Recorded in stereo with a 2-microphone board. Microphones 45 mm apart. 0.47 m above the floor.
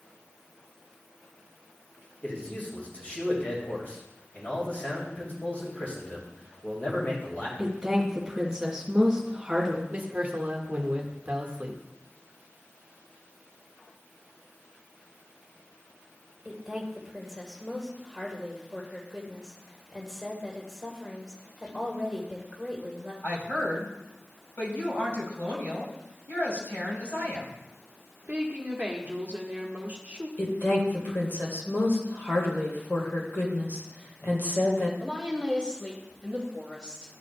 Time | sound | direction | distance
2.2 | a man speaking | 35° left (ahead or behind) | 2 m
7.6 | a woman speaking | 10° right (ahead or behind) | 2 m
9.9 | a man speaking | 35° right (ahead or behind) | 1.2 m
16.4 | a woman speaking | centre (ahead or behind) | 1.7 m
23.2 | a woman speaking | 45° left (ahead or behind) | 3 m
28.3 | a woman speaking | 30° right (ahead or behind) | 1.0 m
30.4 | a woman speaking | 50° left (ahead or behind) | 1.7 m
35.0 | a woman speaking | 20° left (ahead or behind) | 1.8 m